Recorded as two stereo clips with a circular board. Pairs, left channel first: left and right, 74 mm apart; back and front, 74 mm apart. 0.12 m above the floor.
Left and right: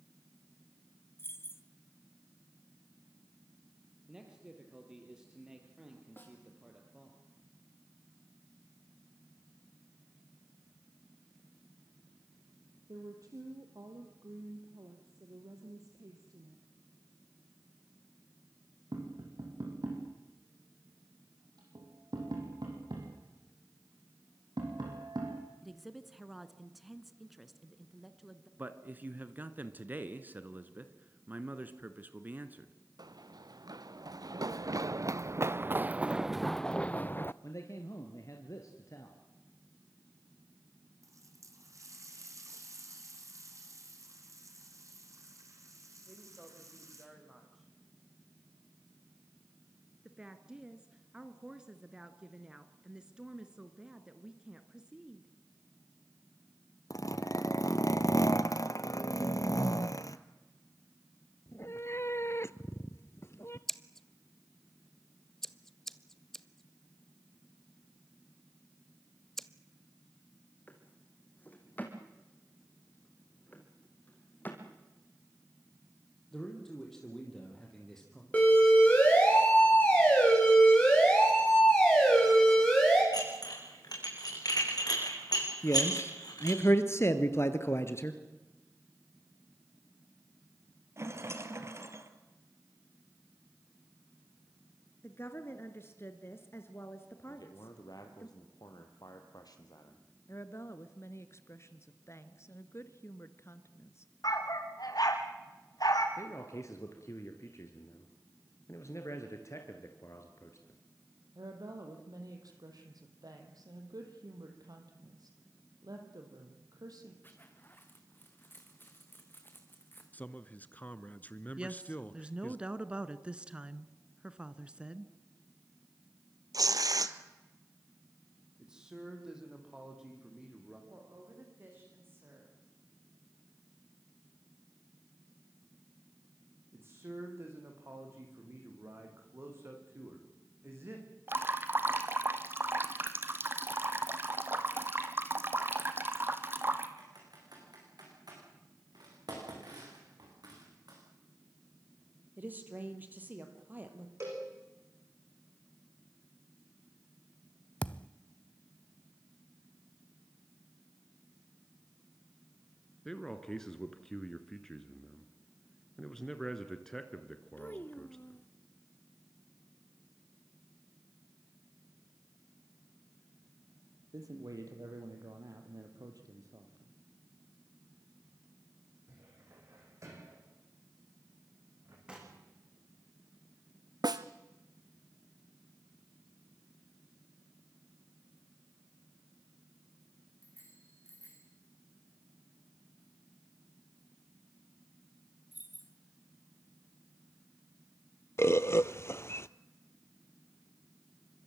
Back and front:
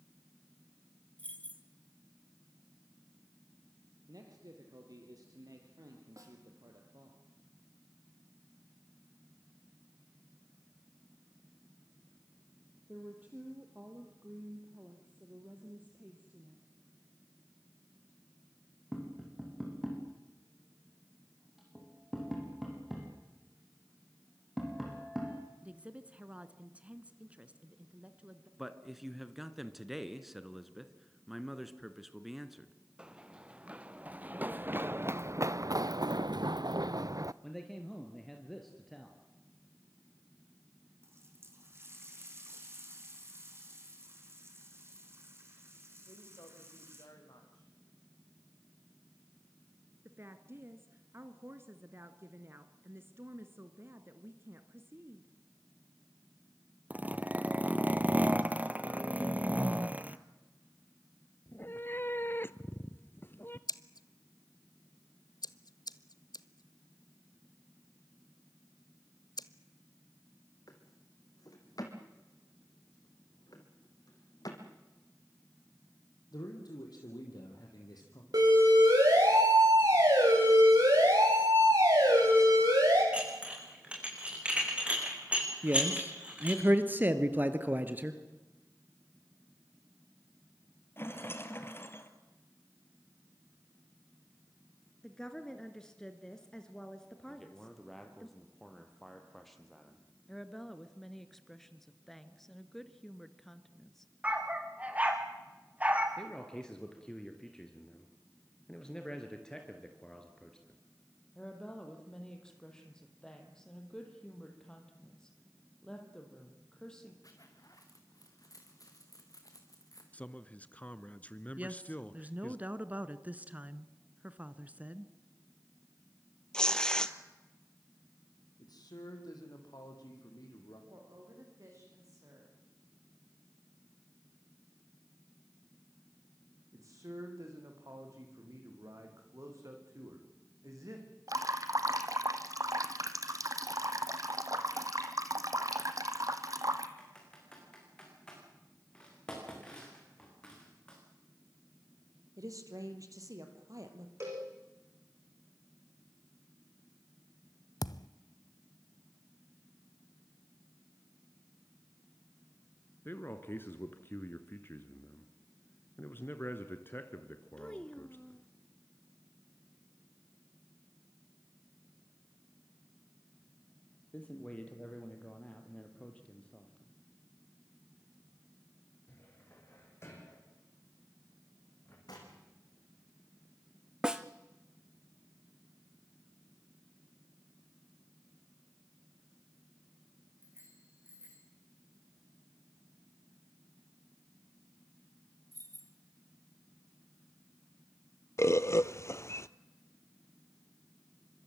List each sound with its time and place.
1.2 s keys jangling: 120° left, 1.3 m
4.1 s a man speaking: 10° right, 3.5 m
6.2 s a snare drum: 30° left, 4.5 m
12.9 s a woman speaking: 65° right, 3 m
18.9 s tapping: 85° right, 5.5 m
25.6 s a woman speaking: 5° right, 1.4 m
28.6 s a man speaking: 85° right, 1.7 m
33.0 s running footsteps: 75° right, 1.9 m; by 37.3 s 35° left, 0.9 m
37.4 s a man speaking: 95° left, 2.5 m
41.0 s a running tap: 50° right, 3.5 m
46.1 s a woman speaking: 175° right, 7 m
50.0 s a woman speaking: 20° right, 1.5 m
56.9 s a zipper: 65° left, 1.2 m
61.5 s a cat meowing: 130° left, 0.8 m
63.7 s scissors: 175° left, 0.9 m
70.7 s a drawer: 155° left, 4 m
76.3 s a man speaking: 175° left, 4 m
78.3 s a siren: 20° left, 8.5 m; by 83.0 s 5° left, 10.5 m
83.1 s dishes clattering: 75° left, 6.5 m
85.6 s a man speaking: 55° left, 2.5 m
91.0 s a rattle: 130° right, 2 m
95.0 s a woman speaking: 105° left, 1.8 m
97.3 s a man speaking: 95° left, 3.5 m
100.3 s a woman speaking: 100° left, 1.8 m
104.2 s a dog barking: 70° left, 5.5 m
106.2 s a man speaking: 105° left, 2.5 m
111.3 s a woman speaking: 100° right, 5 m
117.2 s a zipper: 150° left, 4 m
120.1 s a man speaking: 135° left, 1.2 m
121.6 s a woman speaking: 35° right, 1.2 m
126.5 s tearing paper: 100° right, 1.4 m
128.6 s a man speaking: 165° right, 6 m
130.9 s a woman speaking: 35° right, 9 m
136.7 s a man speaking: 35° right, 6.5 m
141.3 s dripping: 30° right, 1.9 m
147.0 s typing on a keyboard: 105° right, 9 m
152.4 s a woman speaking: 30° right, 3.5 m
154.2 s a cowbell: 45° right, 7 m
157.8 s a thud: 160° left, 0.6 m
163.1 s a man speaking: 165° left, 1.6 m
167.6 s a child speaking: 115° left, 1.1 m
174.1 s a man speaking: 110° right, 4 m
179.1 s a cupboard door: 130° right, 6 m
182.1 s knocking: 165° right, 6 m
184.0 s a snare drum: 80° right, 1.4 m
190.4 s a bicycle bell: 50° right, 8 m
195.5 s keys jangling: 30° right, 3.5 m
198.4 s a bird: 140° left, 0.7 m